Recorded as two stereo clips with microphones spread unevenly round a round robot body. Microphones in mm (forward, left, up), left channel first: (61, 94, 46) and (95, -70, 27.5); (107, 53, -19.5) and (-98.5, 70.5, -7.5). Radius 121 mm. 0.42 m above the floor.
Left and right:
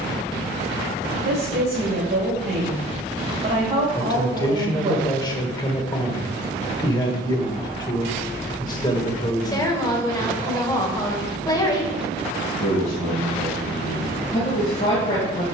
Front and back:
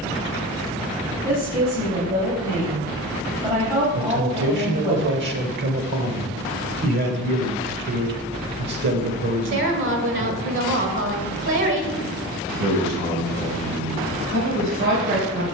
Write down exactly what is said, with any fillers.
This gives me a little pain, but I hope all will be good. Should come upon you. You had to give it to us instead of opposing. Sarah Maud went out from the hall calling, Larry. It was fun. It was fraud breath.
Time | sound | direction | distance
1.2 | a woman speaking | 115° right | 2.5 m
3.9 | a man speaking | 170° left | 1.6 m
9.4 | a woman speaking | 175° left | 2 m
12.6 | a man speaking | 150° left | 4 m
14.3 | a woman speaking | 160° left | 2.5 m